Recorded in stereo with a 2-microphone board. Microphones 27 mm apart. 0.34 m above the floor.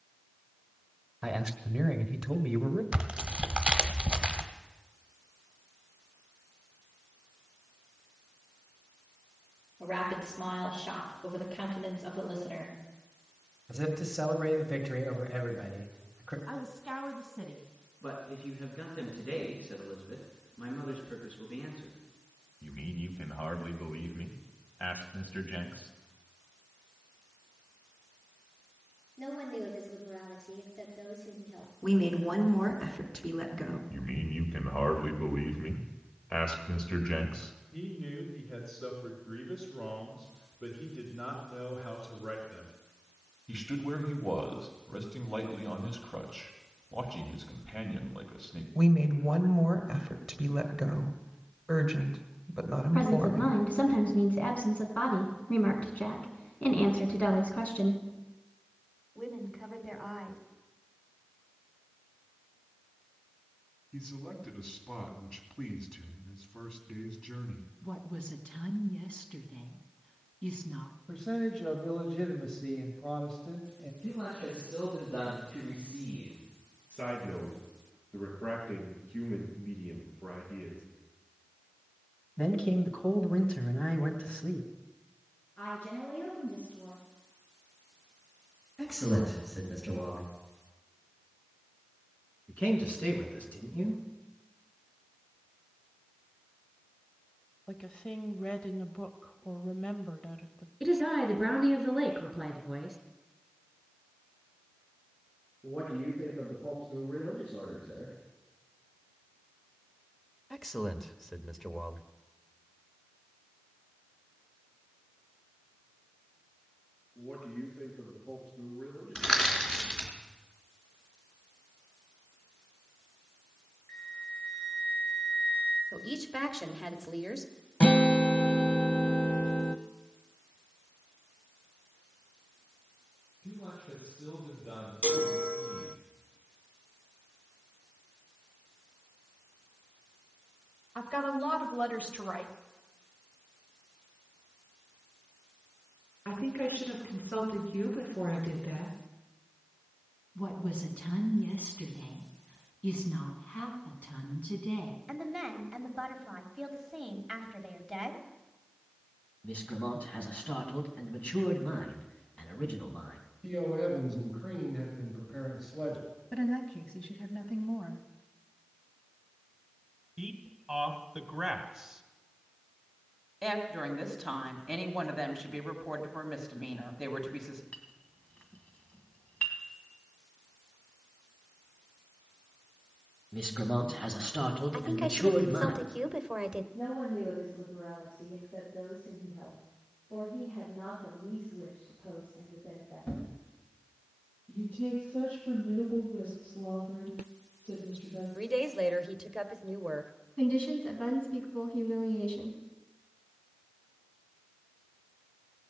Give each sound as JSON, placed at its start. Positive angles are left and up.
{"t": 1.2, "sound": "a man speaking", "side_deg": -10, "distance_m": 1.5}
{"t": 2.9, "sound": "tearing paper", "side_deg": -40, "distance_m": 0.9}
{"t": 9.8, "sound": "a woman speaking", "side_deg": 35, "distance_m": 6.0}
{"t": 13.7, "sound": "a man speaking", "side_deg": -5, "distance_m": 1.9}
{"t": 16.5, "sound": "a woman speaking", "side_deg": -25, "distance_m": 2.0}
{"t": 18.0, "sound": "a man speaking", "side_deg": 55, "distance_m": 4.5}
{"t": 22.6, "sound": "a man speaking", "side_deg": 55, "distance_m": 1.9}
{"t": 29.2, "sound": "a woman speaking", "side_deg": 35, "distance_m": 6.5}
{"t": 31.8, "sound": "a woman speaking", "side_deg": 25, "distance_m": 3.0}
{"t": 33.9, "sound": "a man speaking", "side_deg": 30, "distance_m": 1.6}
{"t": 37.7, "sound": "a man speaking", "side_deg": 20, "distance_m": 2.5}
{"t": 43.5, "sound": "a man speaking", "side_deg": 10, "distance_m": 2.0}
{"t": 48.8, "sound": "a woman speaking", "side_deg": -15, "distance_m": 1.8}
{"t": 52.9, "sound": "a woman speaking", "side_deg": 60, "distance_m": 3.0}
{"t": 59.1, "sound": "a woman speaking", "side_deg": 15, "distance_m": 2.0}
{"t": 63.9, "sound": "a man speaking", "side_deg": 30, "distance_m": 2.5}
{"t": 67.8, "sound": "a woman speaking", "side_deg": 40, "distance_m": 2.5}
{"t": 71.1, "sound": "a man speaking", "side_deg": 25, "distance_m": 1.6}
{"t": 74.0, "sound": "a man speaking", "side_deg": 65, "distance_m": 9.5}
{"t": 76.9, "sound": "a man speaking", "side_deg": 70, "distance_m": 6.5}
{"t": 82.4, "sound": "a man speaking", "side_deg": 45, "distance_m": 2.0}
{"t": 85.6, "sound": "a woman speaking", "side_deg": 75, "distance_m": 5.5}
{"t": 88.8, "sound": "a man speaking", "side_deg": 15, "distance_m": 6.0}
{"t": 92.5, "sound": "a man speaking", "side_deg": 70, "distance_m": 4.0}
{"t": 97.7, "sound": "a woman speaking", "side_deg": 40, "distance_m": 1.2}
{"t": 100.8, "sound": "a woman speaking", "side_deg": 0, "distance_m": 3.5}
{"t": 105.6, "sound": "a man speaking", "side_deg": 75, "distance_m": 4.5}
{"t": 110.5, "sound": "a man speaking", "side_deg": 10, "distance_m": 0.9}
{"t": 117.2, "sound": "a man speaking", "side_deg": 45, "distance_m": 6.5}
{"t": 119.2, "sound": "crushing", "side_deg": 30, "distance_m": 3.0}
{"t": 123.9, "sound": "a flute", "side_deg": 50, "distance_m": 8.0}
{"t": 125.9, "sound": "a woman speaking", "side_deg": 5, "distance_m": 1.2}
{"t": 127.8, "sound": "a guitar", "side_deg": 55, "distance_m": 0.8}
{"t": 133.4, "sound": "a man speaking", "side_deg": 80, "distance_m": 7.5}
{"t": 135.0, "sound": "a chime", "side_deg": -65, "distance_m": 0.5}
{"t": 140.9, "sound": "a woman speaking", "side_deg": 40, "distance_m": 1.8}
{"t": 146.2, "sound": "a woman speaking", "side_deg": 75, "distance_m": 4.5}
{"t": 150.3, "sound": "a woman speaking", "side_deg": 65, "distance_m": 3.5}
{"t": 155.1, "sound": "a woman speaking", "side_deg": 5, "distance_m": 2.0}
{"t": 159.4, "sound": "a man speaking", "side_deg": 60, "distance_m": 3.0}
{"t": 163.4, "sound": "a man speaking", "side_deg": 20, "distance_m": 6.0}
{"t": 166.3, "sound": "a woman speaking", "side_deg": 35, "distance_m": 2.5}
{"t": 170.2, "sound": "a man speaking", "side_deg": -20, "distance_m": 1.5}
{"t": 173.4, "sound": "a woman speaking", "side_deg": 5, "distance_m": 2.0}
{"t": 177.7, "sound": "a clink", "side_deg": 70, "distance_m": 1.5}
{"t": 183.3, "sound": "a man speaking", "side_deg": 30, "distance_m": 2.0}
{"t": 184.7, "sound": "a woman speaking", "side_deg": -35, "distance_m": 0.9}
{"t": 186.7, "sound": "a woman speaking", "side_deg": 75, "distance_m": 10.0}
{"t": 193.1, "sound": "a thud", "side_deg": 65, "distance_m": 4.0}
{"t": 194.5, "sound": "a woman speaking", "side_deg": 75, "distance_m": 9.0}
{"t": 198.3, "sound": "a woman speaking", "side_deg": -30, "distance_m": 0.9}
{"t": 200.4, "sound": "a woman speaking", "side_deg": 50, "distance_m": 3.0}